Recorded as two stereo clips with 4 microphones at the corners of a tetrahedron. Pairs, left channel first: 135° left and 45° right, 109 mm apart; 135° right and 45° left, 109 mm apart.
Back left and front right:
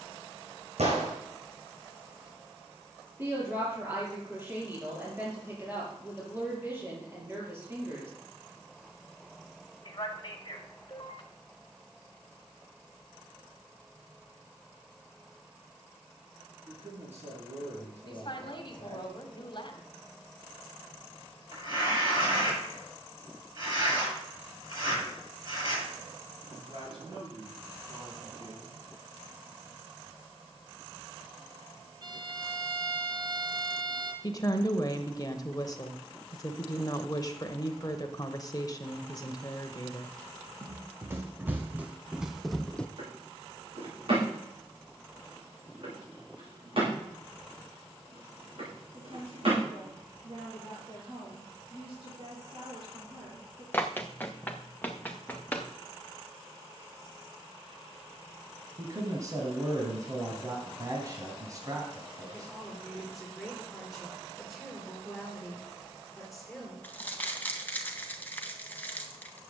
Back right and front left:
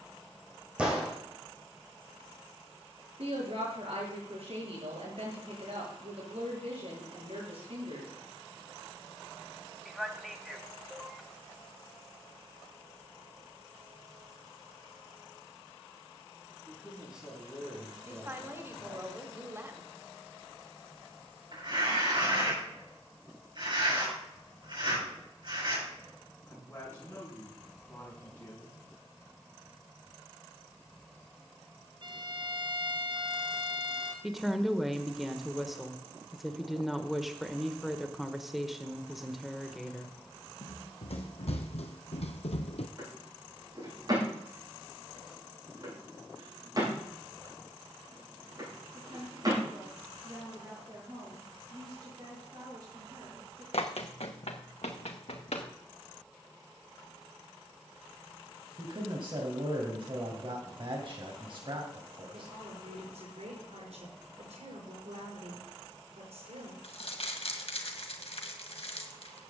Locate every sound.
0.8 s a gunshot: 35° right, 4 m
3.2 s a woman speaking: 25° left, 6 m
9.8 s a man speaking: 130° left, 1.4 m
16.7 s a man speaking: 40° right, 5.5 m
18.1 s a woman speaking: 105° left, 1.5 m
21.5 s tearing paper: 5° left, 8 m
26.5 s a man speaking: 70° right, 5.5 m
32.0 s a violin: 5° left, 1.5 m
34.2 s a woman speaking: 130° left, 1.0 m
40.6 s running footsteps: 110° right, 1.8 m; by 42.9 s 145° right, 0.9 m
43.0 s a drawer: 10° right, 7 m
48.9 s a woman speaking: 5° right, 7.5 m
53.7 s running footsteps: 155° right, 1.3 m; by 55.7 s 150° right, 2.5 m
58.8 s a man speaking: 10° left, 2 m
62.3 s a woman speaking: 45° left, 5 m
66.8 s crumpling: 155° right, 1.7 m